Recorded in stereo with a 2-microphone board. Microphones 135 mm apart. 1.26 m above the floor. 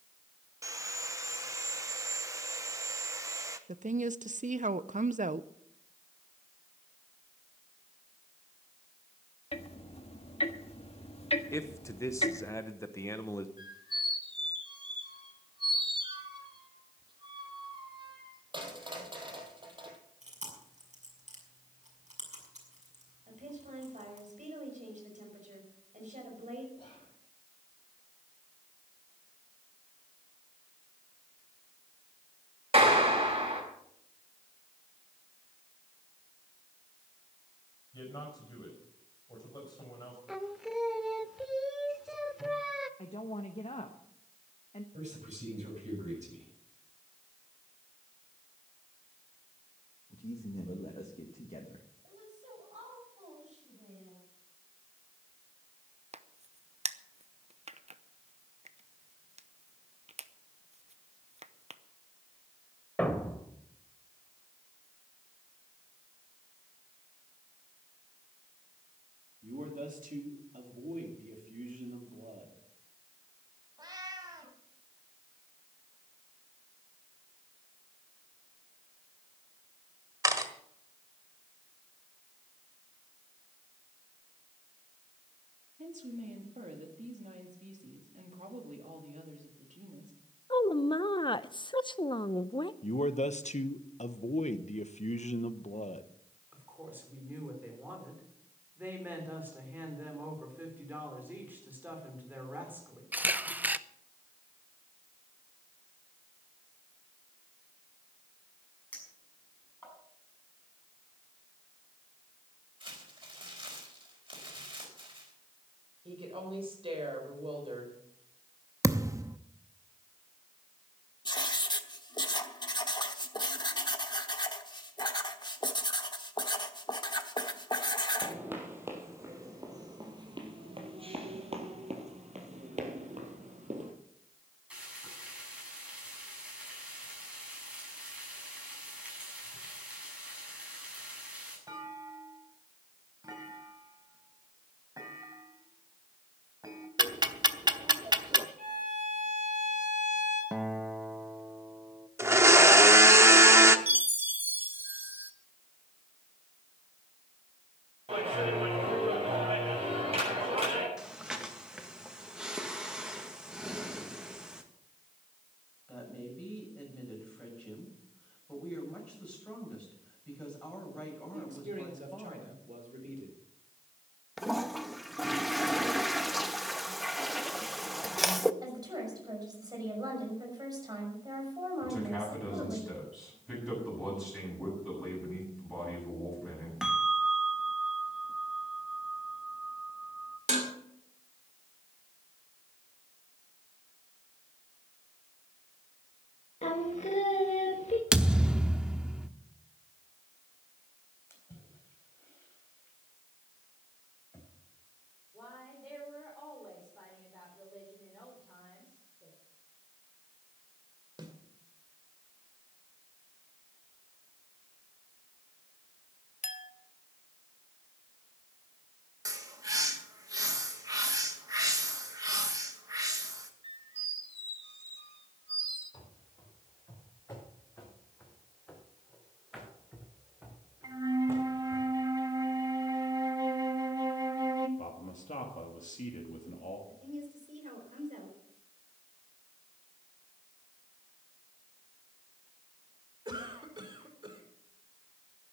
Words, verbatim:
The thing is to see how it comes out. If to this is added that the animal is... A pitch pine fire speedily changed the temperature and shed a blaze... Yet not to do it, or to let someone else... I'm gonna be surprised. I don't want to get up. And first, the proceedings are here great to me. She's never let us get together. It was so awful, she wailed. You are thus to avoid the effusion of blood. Hence we may infer that these nine species, and probably all the others of the genus... Oh my, such a long way. You are thus to avoid the effusion of blood. Of course, we knew what they wanted. They meant us to hand them over fifty dollars each to stuff into their rascally. He could only stare, bewildered. That may be, admitted Fred Jim, but we are much the strongest because our right arm was... The experience of China was repeated. As the tourist approaches the city of London for the first time, there are four monuments... Took half a dozen steps, picked up the blood-stained whip that lay beneath the body of a wolfman and... Mustafa was seated with an awl. The thing is to see how it comes out.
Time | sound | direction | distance
0.6 | sawing | 25° right (ahead or behind) | 1.0 m
3.7 | a woman speaking | 70° right (ahead or behind) | 0.5 m
9.5 | ticking | 50° left (ahead or behind) | 1.3 m
11.5 | a man speaking | 20° left (ahead or behind) | 1.2 m
13.6 | a squeak | 35° right (ahead or behind) | 2.5 m
20.2 | chewing | 60° right (ahead or behind) | 6 m
23.3 | a woman speaking | 65° right (ahead or behind) | 5.5 m
26.8 | whispering | 45° left (ahead or behind) | 3 m
32.7 | a clap | 45° right (ahead or behind) | 5 m
37.9 | a man speaking | 30° left (ahead or behind) | 6 m
40.3 | singing | centre (ahead or behind) | 0.9 m
43.0 | a woman speaking | 55° left (ahead or behind) | 1.0 m
44.9 | a man speaking | 60° right (ahead or behind) | 8.5 m
50.1 | a man speaking | 50° left (ahead or behind) | 1.6 m
52.0 | a woman speaking | 60° right (ahead or behind) | 9.5 m
56.1 | a crack | 55° right (ahead or behind) | 0.7 m
63.0 | a thud | 10° left (ahead or behind) | 1.4 m
69.4 | a man speaking | 80° right | 3 m
73.8 | a cat meowing | 30° right (ahead or behind) | 2.5 m
80.2 | a camera shutter | 25° right (ahead or behind) | 1.5 m
85.8 | a woman speaking | 65° right (ahead or behind) | 3 m
90.5 | a woman speaking | 35° left (ahead or behind) | 0.6 m
92.8 | a man speaking | 60° left (ahead or behind) | 0.9 m
96.5 | a woman speaking | 15° right (ahead or behind) | 5 m
103.1 | a camera shutter | 15° right (ahead or behind) | 0.5 m
108.9 | a clink | 15° left (ahead or behind) | 6 m
112.8 | crumpling | 40° right (ahead or behind) | 4.5 m
116.0 | a woman speaking | 45° right (ahead or behind) | 5 m
118.8 | a thud | 25° right (ahead or behind) | 0.7 m
121.2 | writing | 35° left (ahead or behind) | 1.0 m
128.2 | footsteps | 15° right (ahead or behind) | 2.5 m
134.7 | frying | 10° right (ahead or behind) | 7 m
141.7 | a clunk | 25° right (ahead or behind) | 2.5 m
147.0 | ticking | 30° right (ahead or behind) | 0.9 m
148.6 | a violin | 75° right (ahead or behind) | 6.5 m
150.5 | a guitar | 5° right (ahead or behind) | 0.8 m
152.2 | a blender | 20° right (ahead or behind) | 0.8 m
153.9 | a chime | 15° right (ahead or behind) | 1.0 m
158.1 | a clap | 50° right (ahead or behind) | 8 m
161.0 | breathing | 5° right (ahead or behind) | 1.7 m
165.9 | a woman speaking | 10° left (ahead or behind) | 7 m
171.3 | a man speaking | 70° right (ahead or behind) | 3.5 m
174.4 | a toilet flushing | centre (ahead or behind) | 0.8 m
178.6 | a woman speaking | 30° right (ahead or behind) | 6 m
181.8 | a man speaking | centre (ahead or behind) | 8 m
186.8 | a bell | 5° right (ahead or behind) | 1.0 m
190.5 | dishes clattering | 60° right (ahead or behind) | 2.5 m
196.6 | singing | 60° left (ahead or behind) | 1.6 m
198.1 | a thud | 5° right (ahead or behind) | 0.8 m
201.3 | a splash | 20° left (ahead or behind) | 4 m
205.3 | a woman speaking | centre (ahead or behind) | 5.5 m
211.2 | a snare drum | 35° right (ahead or behind) | 1.9 m
216.4 | a clink | 60° left (ahead or behind) | 1.0 m
219.2 | a bird | 25° right (ahead or behind) | 1.5 m
223.6 | a squeak | 50° left (ahead or behind) | 2.5 m
225.9 | running footsteps | 30° left (ahead or behind) | 5.5 m
230.8 | a flute | 30° right (ahead or behind) | 1.0 m
234.8 | a man speaking | 65° left (ahead or behind) | 2 m
236.9 | a woman speaking | 70° right (ahead or behind) | 4.5 m
243.2 | a cough | 40° right (ahead or behind) | 5 m